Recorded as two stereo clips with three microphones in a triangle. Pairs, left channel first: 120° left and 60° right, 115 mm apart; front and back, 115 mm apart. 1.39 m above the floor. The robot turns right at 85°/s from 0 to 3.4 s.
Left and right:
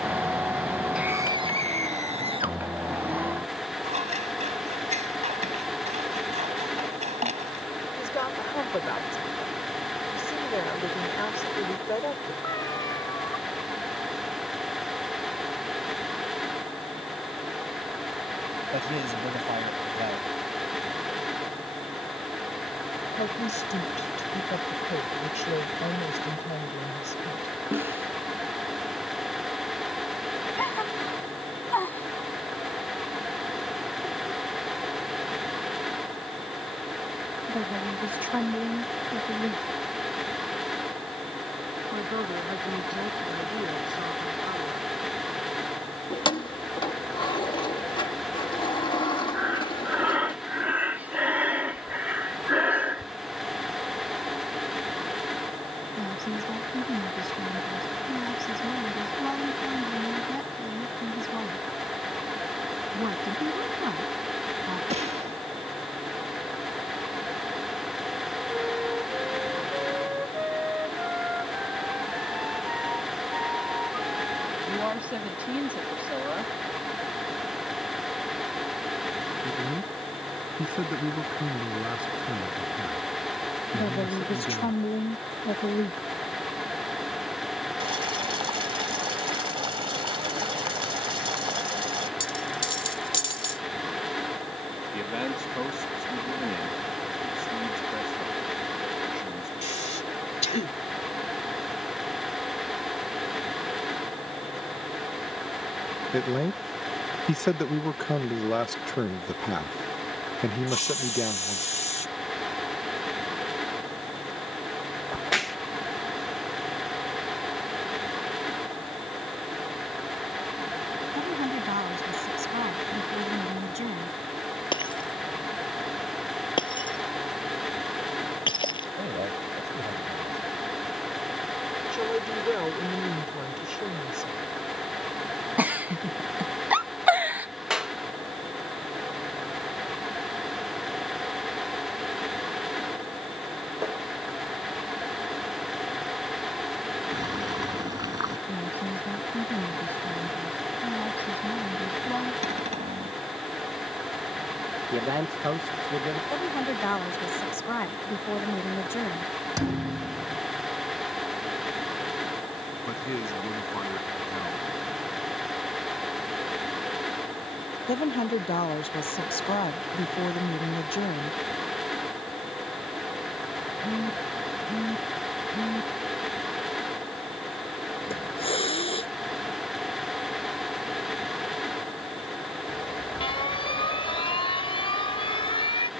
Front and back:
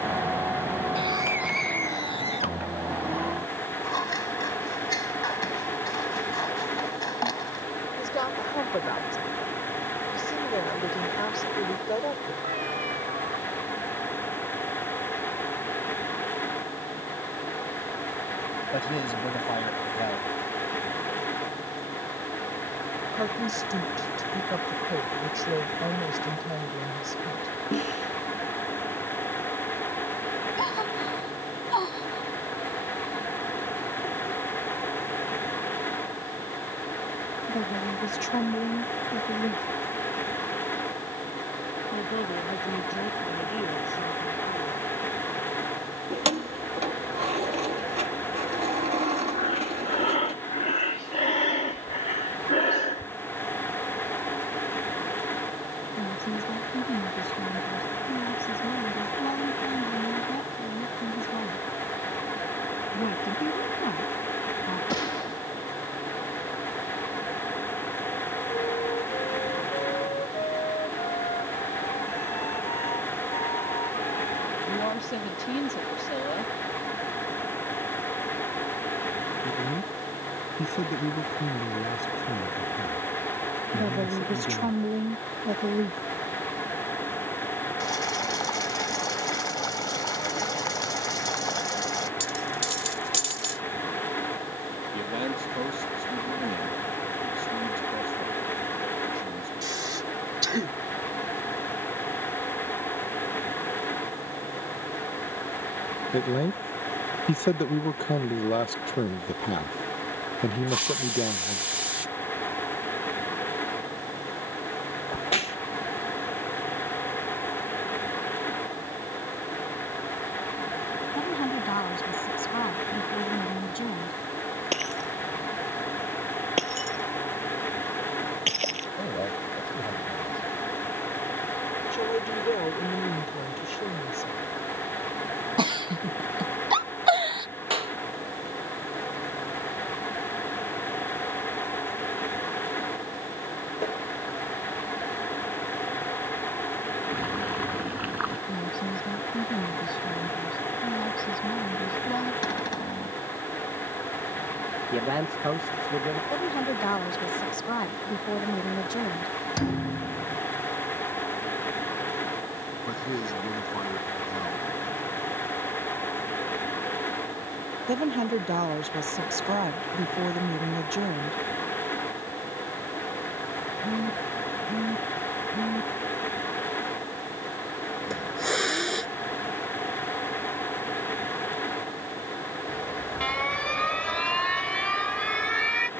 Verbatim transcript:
He's gone home for that time. He's sitting there looking absolutely fed up with me. But he is with the fire as well. Helton stooped to pick up the coat which lay almost entirely on his feet. The wall was trembling like a leaf. My brother has an exalted idea of sovereign power. Perhaps he is not thinking of the strangers. Perhaps his mind is dwelling fondly and regretfully lifting his wife. What, did we win her? Oh. You are seventeen, said Priscilla. Beverly, he said that we will come to the last point of the path. Beverly was trembling like a leaf. The advance posts were driven in, and the Swedes pressed on, pushing speed. At length, he said that we will come to the last turn of the path, and he must set me down once. Seven hundred dollars was subscribed before the meeting adjourned. Anyway, let's be hunting now. Shall I do well in the meantime to show myself? Perhaps he is not thinking of the strangers. Perhaps his mind is dwelling. The advance posts were driven. Seven hundred dollars was subscribed before the meeting adjourned. But his were the fire of hell. Seven hundred dollars was subscribed before the meeting adjourned.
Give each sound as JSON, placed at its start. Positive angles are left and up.
{"t": 0.9, "sound": "a scream", "azimuth_deg": -145}
{"t": 3.8, "sound": "scissors", "azimuth_deg": -55}
{"t": 8.0, "sound": "a woman speaking", "azimuth_deg": 55}
{"t": 12.4, "sound": "a cat meowing", "azimuth_deg": 180}
{"t": 18.7, "sound": "a man speaking", "azimuth_deg": -40}
{"t": 23.1, "sound": "a woman speaking", "azimuth_deg": 120}
{"t": 27.7, "sound": "a snare drum", "azimuth_deg": 10}
{"t": 30.6, "sound": "a gasp", "azimuth_deg": 45}
{"t": 37.5, "sound": "a woman speaking", "azimuth_deg": 15}
{"t": 41.9, "sound": "a woman speaking", "azimuth_deg": -10}
{"t": 46.1, "sound": "keys jangling", "azimuth_deg": 165}
{"t": 49.3, "sound": "breathing", "azimuth_deg": 15}
{"t": 56.0, "sound": "a woman speaking", "azimuth_deg": 30}
{"t": 62.9, "sound": "a woman speaking", "azimuth_deg": -10}
{"t": 64.9, "sound": "a gunshot", "azimuth_deg": -50}
{"t": 68.5, "sound": "a flute", "azimuth_deg": 20}
{"t": 74.6, "sound": "a woman speaking", "azimuth_deg": 20}
{"t": 79.4, "sound": "a man speaking", "azimuth_deg": 20}
{"t": 83.7, "sound": "a woman speaking", "azimuth_deg": 155}
{"t": 87.8, "sound": "boiling", "azimuth_deg": -45}
{"t": 92.2, "sound": "a dropped coin", "azimuth_deg": 160}
{"t": 94.9, "sound": "a man speaking", "azimuth_deg": -145}
{"t": 99.6, "sound": "breathing", "azimuth_deg": 125}
{"t": 106.1, "sound": "a man speaking", "azimuth_deg": 35}
{"t": 110.7, "sound": "a hiss", "azimuth_deg": 100}
{"t": 115.1, "sound": "a crack", "azimuth_deg": 30}
{"t": 121.2, "sound": "a woman speaking", "azimuth_deg": -40}
{"t": 124.7, "sound": "breaking glass", "azimuth_deg": 165}
{"t": 129.0, "sound": "a man speaking", "azimuth_deg": -45}
{"t": 131.9, "sound": "a woman speaking", "azimuth_deg": 25}
{"t": 135.6, "sound": "a giggle", "azimuth_deg": -135}
{"t": 137.7, "sound": "a clap", "azimuth_deg": -145}
{"t": 143.8, "sound": "tapping", "azimuth_deg": 0}
{"t": 147.1, "sound": "boiling", "azimuth_deg": -110}
{"t": 148.5, "sound": "a woman speaking", "azimuth_deg": 45}
{"t": 152.4, "sound": "a cupboard door", "azimuth_deg": -50}
{"t": 154.9, "sound": "a man speaking", "azimuth_deg": -120}
{"t": 156.3, "sound": "a woman speaking", "azimuth_deg": 50}
{"t": 159.6, "sound": "a thud", "azimuth_deg": -25}
{"t": 162.9, "sound": "a man speaking", "azimuth_deg": 55}
{"t": 167.9, "sound": "a woman speaking", "azimuth_deg": 155}
{"t": 173.8, "sound": "a phone buzzing", "azimuth_deg": -165}
{"t": 178.0, "sound": "a hiss", "azimuth_deg": 85}
{"t": 182.7, "sound": "an alarm", "azimuth_deg": 80}